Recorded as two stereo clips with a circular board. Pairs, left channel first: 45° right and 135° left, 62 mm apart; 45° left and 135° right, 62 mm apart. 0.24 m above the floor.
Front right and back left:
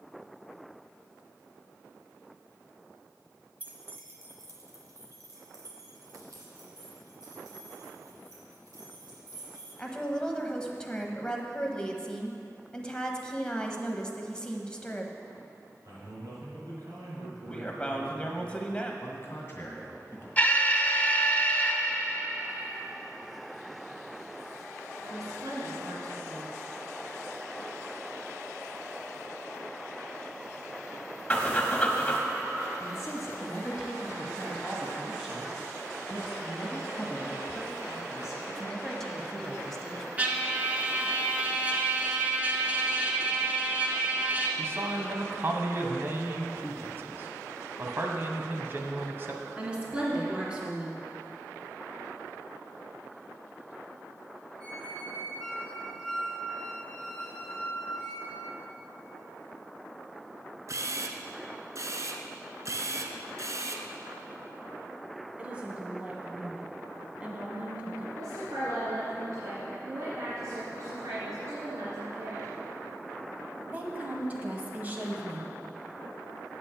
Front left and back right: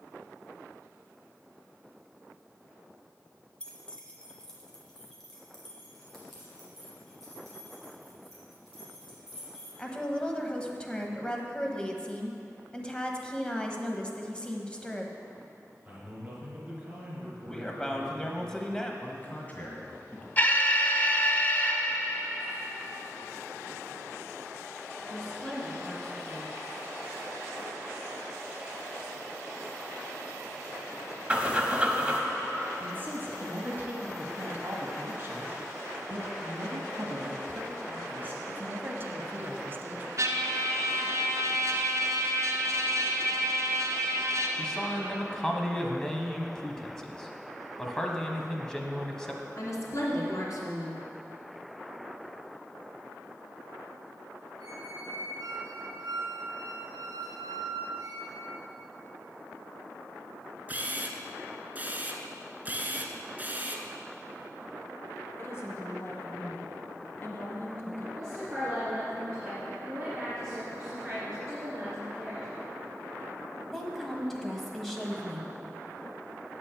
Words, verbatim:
After a little, their host returned, but rather hurriedly it seemed, and Tad's keen eyes noticed that he seemed disturbed. I know nothing of the kind. We are bound for the Emerald City now. On the contrary. And since it can never take into account all the connections, and it can never cover the perfect actors, it can never attain freedom from stage. We saw in them a comedy of naive pretenses, but hardly anything genuine except I'm a splendid marksman. Then come to dress and shave me.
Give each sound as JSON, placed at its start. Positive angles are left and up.
{"t": 3.6, "sound": "keys jangling", "azimuth_deg": 100, "distance_m": 1.1}
{"t": 9.8, "sound": "a woman speaking", "azimuth_deg": 5, "distance_m": 1.0}
{"t": 15.8, "sound": "a man speaking", "azimuth_deg": 150, "distance_m": 3.0}
{"t": 17.4, "sound": "a man speaking", "azimuth_deg": -15, "distance_m": 1.0}
{"t": 19.0, "sound": "a man speaking", "azimuth_deg": -10, "distance_m": 2.0}
{"t": 20.4, "sound": "an alarm", "azimuth_deg": 5, "distance_m": 0.8}
{"t": 25.0, "sound": "a woman speaking", "azimuth_deg": 125, "distance_m": 3.0}
{"t": 31.3, "sound": "breathing", "azimuth_deg": -90, "distance_m": 1.5}
{"t": 32.8, "sound": "a man speaking", "azimuth_deg": -125, "distance_m": 1.3}
{"t": 38.5, "sound": "a man speaking", "azimuth_deg": -125, "distance_m": 1.2}
{"t": 40.2, "sound": "a trumpet", "azimuth_deg": -160, "distance_m": 1.3}
{"t": 44.6, "sound": "a man speaking", "azimuth_deg": 120, "distance_m": 1.2}
{"t": 49.6, "sound": "a woman speaking", "azimuth_deg": 65, "distance_m": 2.5}
{"t": 54.6, "sound": "a squeak", "azimuth_deg": -130, "distance_m": 2.5}
{"t": 60.7, "sound": "a camera shutter", "azimuth_deg": 165, "distance_m": 0.8}
{"t": 65.4, "sound": "a woman speaking", "azimuth_deg": 75, "distance_m": 1.8}
{"t": 68.2, "sound": "a woman speaking", "azimuth_deg": 145, "distance_m": 3.0}
{"t": 73.7, "sound": "a woman speaking", "azimuth_deg": 125, "distance_m": 1.4}